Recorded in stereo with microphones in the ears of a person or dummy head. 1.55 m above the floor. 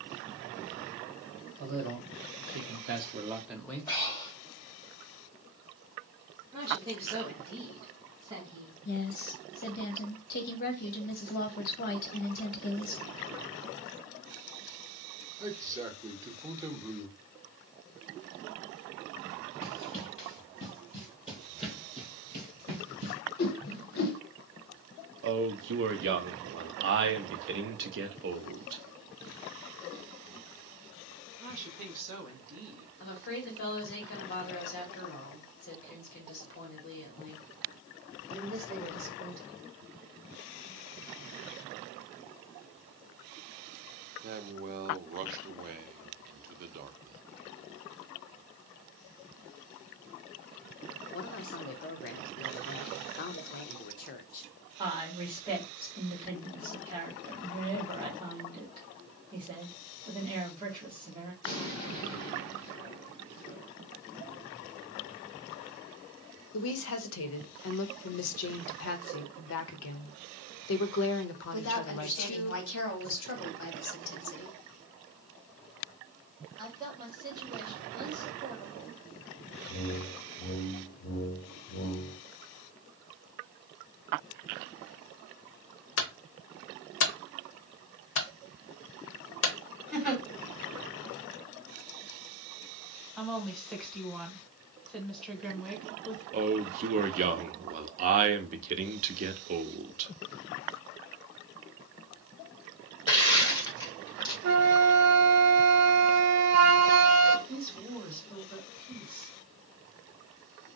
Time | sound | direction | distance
1.6 | a man speaking | 65° right (ahead or behind) | 1.3 m
3.9 | breathing | 20° left (ahead or behind) | 0.8 m
6.5 | a woman speaking | 20° right (ahead or behind) | 1.0 m
8.8 | a woman speaking | 50° left (ahead or behind) | 0.8 m
15.4 | a man speaking | 15° right (ahead or behind) | 0.6 m
19.6 | running footsteps | 35° left (ahead or behind) | 1.8 m
23.4 | a whoosh | 55° left (ahead or behind) | 0.6 m
25.2 | a man speaking | 60° right (ahead or behind) | 0.6 m
31.4 | a woman speaking | 85° right | 1.0 m
33.0 | a woman speaking | 60° left (ahead or behind) | 1.2 m
38.3 | a man speaking | 35° right (ahead or behind) | 0.6 m
44.2 | a man speaking | 45° right (ahead or behind) | 0.5 m
51.1 | a woman speaking | 45° left (ahead or behind) | 0.5 m
54.8 | a woman speaking | 25° right (ahead or behind) | 1.2 m
61.4 | an explosion | 25° left (ahead or behind) | 1.6 m
66.5 | a woman speaking | 80° left | 0.6 m
71.5 | a woman speaking | 75° left (ahead or behind) | 1.1 m
76.6 | a woman speaking | 25° right (ahead or behind) | 1.3 m
79.7 | a whoosh | 45° left (ahead or behind) | 0.6 m
86.0 | a clunk | 80° left | 0.7 m
89.9 | a giggle | centre (ahead or behind) | 2 m
93.2 | a woman speaking | centre (ahead or behind) | 0.9 m
96.3 | a man speaking | 40° right (ahead or behind) | 0.5 m
103.1 | crushing | 20° left (ahead or behind) | 1.0 m
104.4 | a flute | 55° right (ahead or behind) | 0.7 m
107.5 | a woman speaking | 20° right (ahead or behind) | 2.0 m